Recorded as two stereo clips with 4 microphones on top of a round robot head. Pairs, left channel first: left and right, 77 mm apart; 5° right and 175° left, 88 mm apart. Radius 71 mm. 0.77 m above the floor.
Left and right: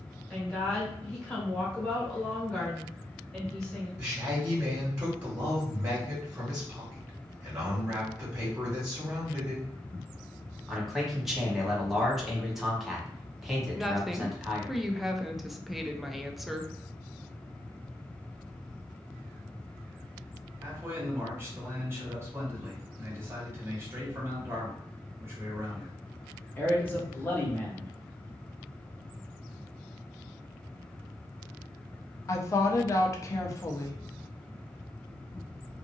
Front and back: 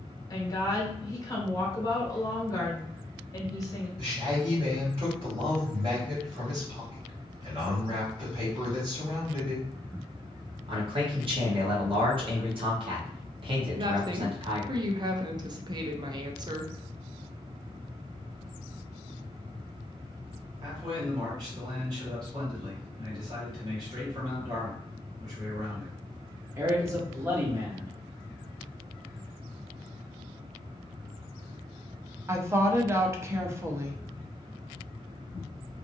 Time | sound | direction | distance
0.3 | a woman speaking | 10° left | 1.3 m
4.0 | a man speaking | 140° right | 1.5 m
10.7 | a man speaking | 175° right | 1.3 m
13.8 | a woman speaking | 175° right | 0.6 m
20.6 | a man speaking | 145° right | 1.7 m
26.6 | a man speaking | 140° left | 1.3 m
32.3 | a woman speaking | 125° left | 0.7 m